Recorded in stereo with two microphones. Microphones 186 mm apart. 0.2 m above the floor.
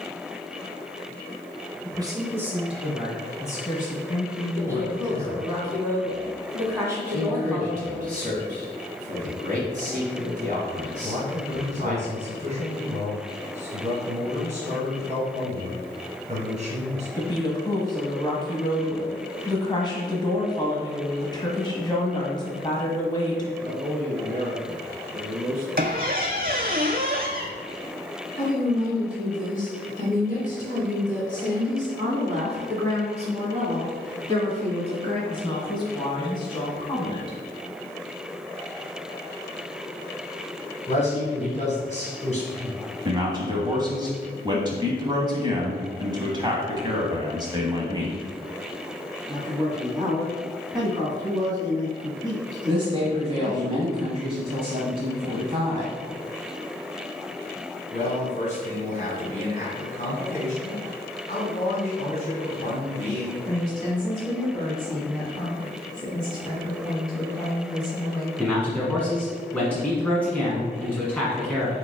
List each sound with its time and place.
1.8 s a man speaking: 25° right (ahead or behind), 1.2 m; by 5.6 s 50° left (ahead or behind), 1.7 m
4.6 s a woman speaking: 15° right (ahead or behind), 1.8 m
7.1 s a man speaking: 45° right (ahead or behind), 1.9 m
11.0 s a man speaking: 35° right (ahead or behind), 1.5 m
17.2 s a woman speaking: 25° left (ahead or behind), 1.1 m
23.6 s a man speaking: 35° right (ahead or behind), 1.9 m
25.8 s a squeak: 55° right (ahead or behind), 0.6 m
28.4 s a woman speaking: 45° left (ahead or behind), 1.8 m
32.0 s a woman speaking: 35° right (ahead or behind), 2.0 m
35.3 s a woman speaking: 25° left (ahead or behind), 1.6 m
40.9 s a man speaking: 40° left (ahead or behind), 1.4 m
43.0 s a man speaking: 25° right (ahead or behind), 1.0 m
49.3 s a man speaking: 25° right (ahead or behind), 1.7 m
52.7 s a woman speaking: 30° right (ahead or behind), 1.1 m
57.9 s a man speaking: 40° left (ahead or behind), 1.9 m
63.4 s a woman speaking: 20° left (ahead or behind), 1.8 m
68.4 s a man speaking: 10° left (ahead or behind), 1.8 m